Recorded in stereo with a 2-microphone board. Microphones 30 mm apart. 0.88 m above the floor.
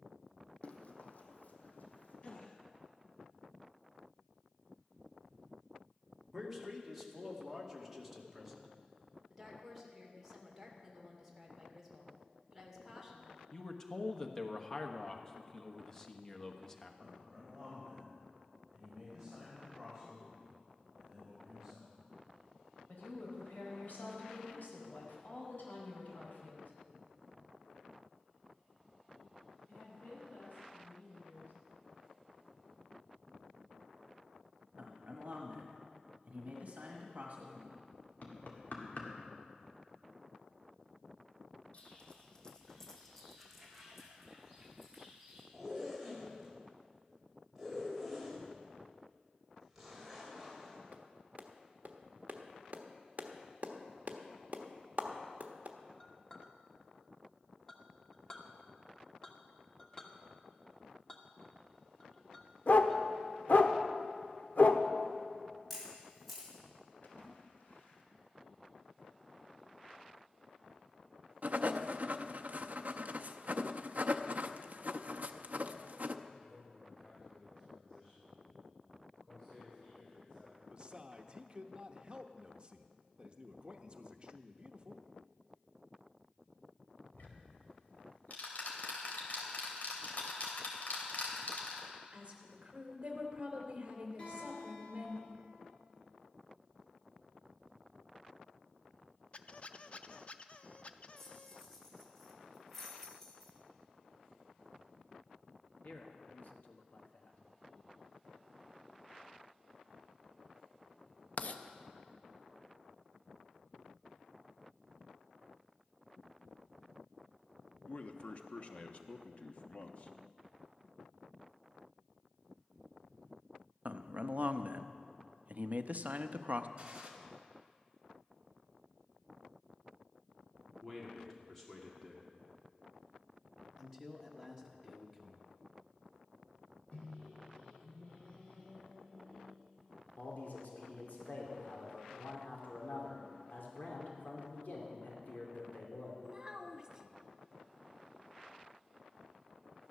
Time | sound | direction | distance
0.6 | running footsteps | 45° left (ahead or behind) | 1.6 m
2.2 | a gasp | 45° left (ahead or behind) | 1.5 m
6.3 | a man speaking | 5° right (ahead or behind) | 2.5 m
9.3 | a woman speaking | 5° right (ahead or behind) | 2.5 m
13.5 | a man speaking | 15° left (ahead or behind) | 1.2 m
17.0 | a man speaking | 5° right (ahead or behind) | 3.5 m
22.9 | a woman speaking | 70° left (ahead or behind) | 4.5 m
29.7 | a woman speaking | 65° left (ahead or behind) | 5.5 m
34.8 | a man speaking | 55° right (ahead or behind) | 1.5 m
38.2 | knocking | 60° left (ahead or behind) | 2 m
41.7 | footsteps | 45° left (ahead or behind) | 2.5 m
45.5 | a zipper | 5° right (ahead or behind) | 4 m
50.9 | a clap | 60° right (ahead or behind) | 1.2 m
56.0 | a clink | 25° left (ahead or behind) | 1.5 m
62.7 | a dog barking | 65° left (ahead or behind) | 0.9 m
65.7 | a camera shutter | centre (ahead or behind) | 5.5 m
67.0 | a splash | 70° left (ahead or behind) | 4 m
71.4 | writing | 60° right (ahead or behind) | 0.6 m
76.2 | a man speaking | 30° left (ahead or behind) | 3.5 m
80.7 | a man speaking | 35° right (ahead or behind) | 0.9 m
87.1 | ticking | 65° left (ahead or behind) | 3 m
92.1 | a woman speaking | 35° right (ahead or behind) | 3 m
94.2 | a guitar | 35° left (ahead or behind) | 5 m
99.3 | a squeak | 45° left (ahead or behind) | 0.6 m
101.2 | keys jangling | 15° left (ahead or behind) | 3 m
105.8 | a man speaking | 60° left (ahead or behind) | 1.4 m
111.4 | writing | 55° left (ahead or behind) | 0.6 m
117.9 | a man speaking | 45° left (ahead or behind) | 1.1 m
123.8 | a man speaking | 60° right (ahead or behind) | 0.6 m
126.8 | a gunshot | 35° right (ahead or behind) | 2 m
130.8 | a man speaking | 10° left (ahead or behind) | 1.7 m
133.8 | a man speaking | 5° left (ahead or behind) | 1.4 m
136.9 | a microwave | 35° left (ahead or behind) | 4 m
140.2 | a man speaking | 65° left (ahead or behind) | 3 m
146.2 | a child speaking | 20° right (ahead or behind) | 1.3 m